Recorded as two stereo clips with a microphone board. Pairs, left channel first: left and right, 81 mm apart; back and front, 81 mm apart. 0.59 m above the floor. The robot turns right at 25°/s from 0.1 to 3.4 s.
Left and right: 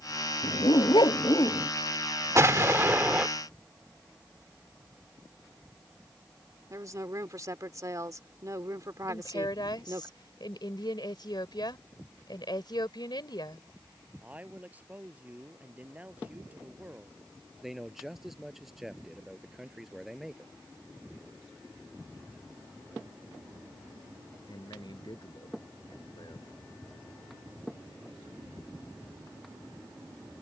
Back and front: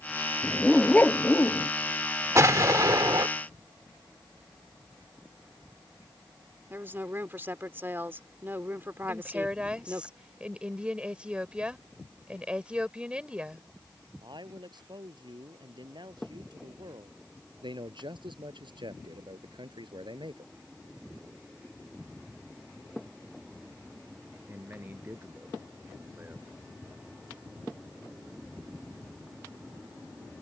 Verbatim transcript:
There was no room for separate cells, no room for privacy. In paradise, no. In Indian Ethiopia, in Ethiopian India. I will expose you and denounce you to the world. They know just as much as Jeff did about the countries where they make them. And many did live.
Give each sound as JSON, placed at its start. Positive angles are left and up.
{"t": 0.4, "sound": "a dog barking", "azimuth_deg": 95}
{"t": 2.4, "sound": "an explosion", "azimuth_deg": -45}
{"t": 6.7, "sound": "a woman speaking", "azimuth_deg": -55}
{"t": 9.1, "sound": "a woman speaking", "azimuth_deg": 75}
{"t": 14.2, "sound": "a man speaking", "azimuth_deg": -20}
{"t": 17.6, "sound": "a man speaking", "azimuth_deg": -5}
{"t": 24.5, "sound": "a man speaking", "azimuth_deg": 65}